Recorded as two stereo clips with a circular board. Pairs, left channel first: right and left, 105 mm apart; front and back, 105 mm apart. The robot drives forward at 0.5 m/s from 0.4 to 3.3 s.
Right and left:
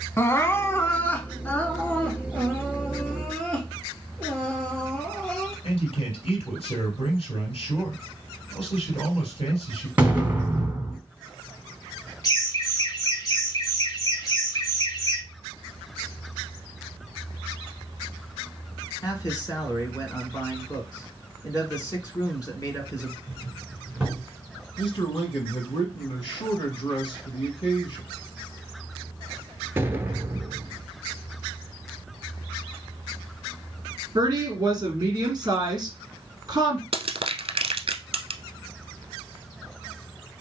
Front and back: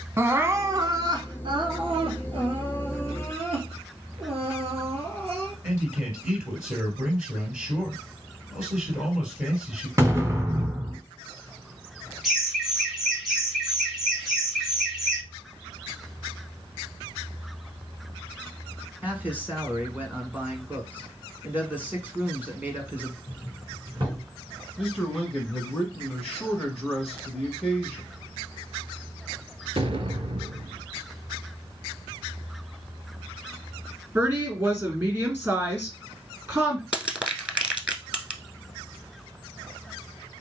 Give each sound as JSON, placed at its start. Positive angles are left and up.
{"t": 0.2, "sound": "crying", "azimuth_deg": -135, "distance_m": 0.7}
{"t": 5.6, "sound": "a man speaking", "azimuth_deg": -110, "distance_m": 2.5}
{"t": 10.0, "sound": "an explosion", "azimuth_deg": 150, "distance_m": 1.5}
{"t": 12.2, "sound": "laughter", "azimuth_deg": -95, "distance_m": 1.8}
{"t": 19.0, "sound": "a man speaking", "azimuth_deg": -115, "distance_m": 1.8}
{"t": 23.3, "sound": "a doorbell", "azimuth_deg": 170, "distance_m": 3.5}
{"t": 24.8, "sound": "a man speaking", "azimuth_deg": -90, "distance_m": 1.5}
{"t": 29.8, "sound": "an explosion", "azimuth_deg": 155, "distance_m": 0.6}
{"t": 34.1, "sound": "a woman speaking", "azimuth_deg": 125, "distance_m": 2.0}
{"t": 36.9, "sound": "crushing", "azimuth_deg": 100, "distance_m": 0.7}